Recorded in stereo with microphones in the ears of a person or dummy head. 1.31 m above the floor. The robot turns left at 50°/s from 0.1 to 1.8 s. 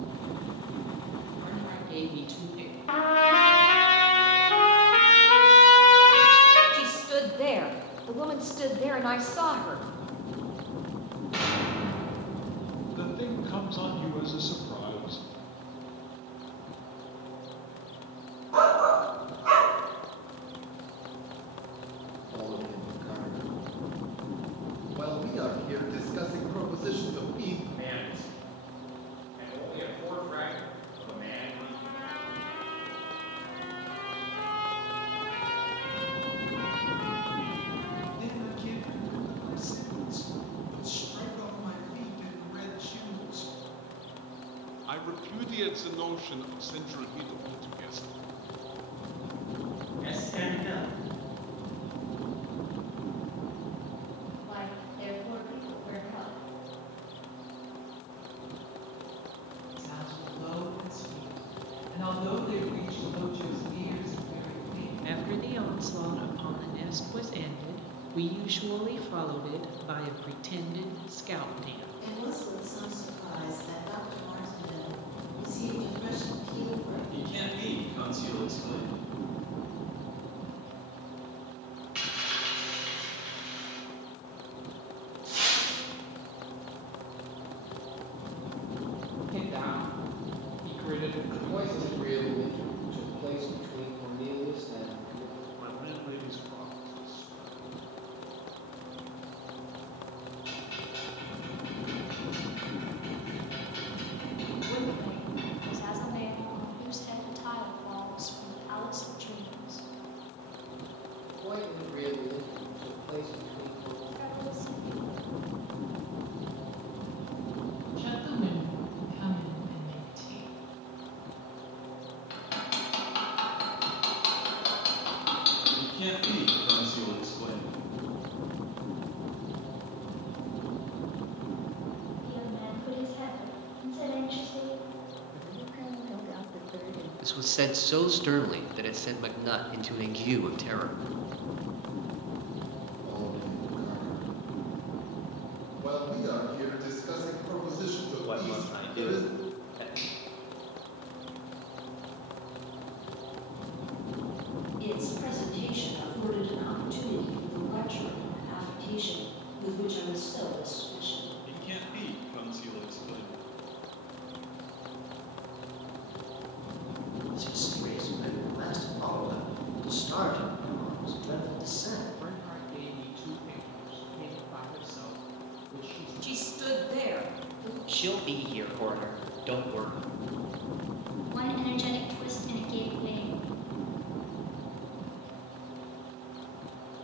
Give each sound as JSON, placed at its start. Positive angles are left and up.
{"t": 1.4, "sound": "a woman speaking", "side_deg": -35, "distance_m": 1.7}
{"t": 2.9, "sound": "a trumpet", "side_deg": 35, "distance_m": 0.5}
{"t": 6.7, "sound": "a woman speaking", "side_deg": 5, "distance_m": 0.8}
{"t": 11.3, "sound": "an explosion", "side_deg": 0, "distance_m": 2.0}
{"t": 12.9, "sound": "a man speaking", "side_deg": 20, "distance_m": 0.9}
{"t": 18.5, "sound": "a shout", "side_deg": -85, "distance_m": 0.6}
{"t": 22.3, "sound": "a man speaking", "side_deg": -10, "distance_m": 0.9}
{"t": 27.7, "sound": "a man speaking", "side_deg": -15, "distance_m": 1.7}
{"t": 31.5, "sound": "a trumpet", "side_deg": 75, "distance_m": 2.5}
{"t": 38.1, "sound": "a man speaking", "side_deg": 70, "distance_m": 1.6}
{"t": 44.9, "sound": "a man speaking", "side_deg": -65, "distance_m": 0.5}
{"t": 50.0, "sound": "a man speaking", "side_deg": 5, "distance_m": 1.8}
{"t": 54.5, "sound": "a woman speaking", "side_deg": 20, "distance_m": 1.5}
{"t": 59.8, "sound": "a woman speaking", "side_deg": 30, "distance_m": 2.5}
{"t": 65.0, "sound": "a woman speaking", "side_deg": -50, "distance_m": 0.6}
{"t": 72.0, "sound": "a woman speaking", "side_deg": 85, "distance_m": 2.5}
{"t": 77.1, "sound": "a man speaking", "side_deg": -75, "distance_m": 2.5}
{"t": 82.0, "sound": "a dropped coin", "side_deg": -5, "distance_m": 1.7}
{"t": 85.2, "sound": "a whoosh", "side_deg": -60, "distance_m": 1.8}
{"t": 89.3, "sound": "a woman speaking", "side_deg": -20, "distance_m": 0.8}
{"t": 91.5, "sound": "a man speaking", "side_deg": -15, "distance_m": 0.9}
{"t": 95.6, "sound": "a man speaking", "side_deg": -20, "distance_m": 0.8}
{"t": 100.5, "sound": "ticking", "side_deg": 25, "distance_m": 2.5}
{"t": 104.7, "sound": "a woman speaking", "side_deg": 50, "distance_m": 1.0}
{"t": 111.4, "sound": "a man speaking", "side_deg": -15, "distance_m": 1.1}
{"t": 114.0, "sound": "a woman speaking", "side_deg": -55, "distance_m": 0.9}
{"t": 118.0, "sound": "a woman speaking", "side_deg": -40, "distance_m": 2.5}
{"t": 122.3, "sound": "hammering", "side_deg": 60, "distance_m": 1.3}
{"t": 125.8, "sound": "a man speaking", "side_deg": 30, "distance_m": 0.7}
{"t": 132.2, "sound": "a woman speaking", "side_deg": 25, "distance_m": 2.0}
{"t": 135.3, "sound": "a woman speaking", "side_deg": -10, "distance_m": 0.6}
{"t": 137.2, "sound": "a man speaking", "side_deg": -75, "distance_m": 0.5}
{"t": 143.0, "sound": "a man speaking", "side_deg": -45, "distance_m": 1.7}
{"t": 148.2, "sound": "a man speaking", "side_deg": 25, "distance_m": 0.9}
{"t": 149.9, "sound": "a finger snap", "side_deg": 15, "distance_m": 1.3}
{"t": 154.8, "sound": "a woman speaking", "side_deg": 50, "distance_m": 1.5}
{"t": 161.5, "sound": "a man speaking", "side_deg": 40, "distance_m": 0.6}
{"t": 167.3, "sound": "a man speaking", "side_deg": 70, "distance_m": 1.6}
{"t": 172.2, "sound": "a woman speaking", "side_deg": -10, "distance_m": 0.7}
{"t": 176.2, "sound": "a woman speaking", "side_deg": -60, "distance_m": 0.9}
{"t": 177.9, "sound": "a man speaking", "side_deg": -40, "distance_m": 0.8}
{"t": 181.3, "sound": "a woman speaking", "side_deg": 60, "distance_m": 1.4}